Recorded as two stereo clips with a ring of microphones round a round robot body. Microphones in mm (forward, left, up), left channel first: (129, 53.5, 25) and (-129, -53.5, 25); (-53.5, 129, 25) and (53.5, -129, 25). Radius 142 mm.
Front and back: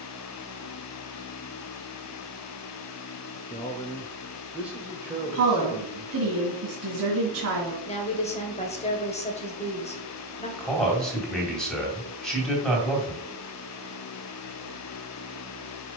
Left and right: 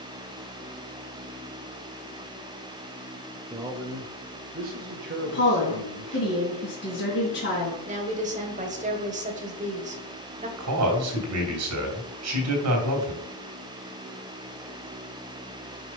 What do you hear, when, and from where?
3.5 s a man speaking: straight ahead, 1.1 m; by 6.3 s 100° right, 1.7 m
5.3 s a woman speaking: 165° left, 2.5 m
7.9 s a woman speaking: 25° right, 1.3 m
10.6 s a man speaking: 65° right, 2.5 m